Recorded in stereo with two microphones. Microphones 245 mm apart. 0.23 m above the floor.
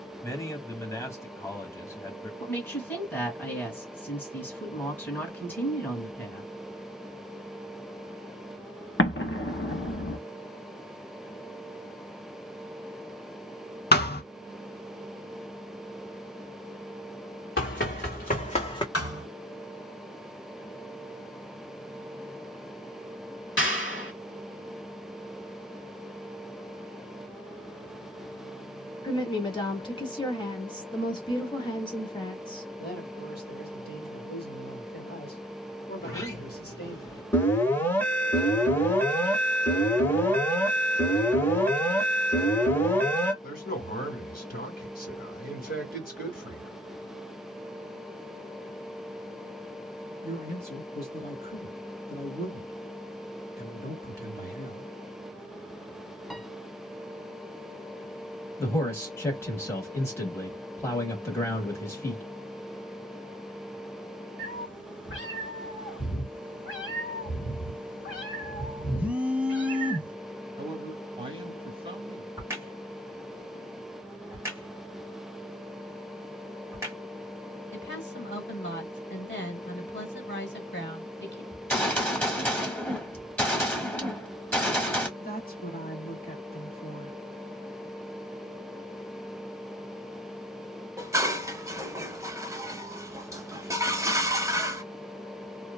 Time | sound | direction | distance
0.2 | a man speaking | 10° left (ahead or behind) | 1.3 m
2.4 | a woman speaking | 10° left (ahead or behind) | 1.9 m
9.0 | an explosion | 50° left (ahead or behind) | 0.6 m
13.9 | a thud | 40° left (ahead or behind) | 0.6 m
17.6 | running footsteps | 50° left (ahead or behind) | 1.2 m
18.9 | a thud | 65° left (ahead or behind) | 1.1 m
23.6 | a clap | 50° left (ahead or behind) | 1.3 m
29.0 | a woman speaking | 20° left (ahead or behind) | 1.5 m
32.8 | a man speaking | 40° left (ahead or behind) | 1.6 m
36.0 | a sliding door | 15° left (ahead or behind) | 1.5 m
37.3 | an alarm | 5° left (ahead or behind) | 1.3 m
43.4 | a man speaking | 35° left (ahead or behind) | 1.6 m
50.2 | a man speaking | 40° left (ahead or behind) | 2 m
56.3 | a piano | centre (ahead or behind) | 0.8 m
58.6 | a man speaking | 10° left (ahead or behind) | 1.0 m
64.4 | a cat meowing | 50° left (ahead or behind) | 1.2 m
69.0 | a phone buzzing | 5° right (ahead or behind) | 0.5 m
70.6 | a man speaking | 20° right (ahead or behind) | 1.1 m
72.4 | a crack | 10° right (ahead or behind) | 1.4 m
77.7 | a woman speaking | 45° left (ahead or behind) | 1.4 m
81.5 | a gunshot | 10° left (ahead or behind) | 1.4 m
85.2 | a woman speaking | 35° left (ahead or behind) | 1.3 m
91.0 | dishes clattering | 10° right (ahead or behind) | 0.6 m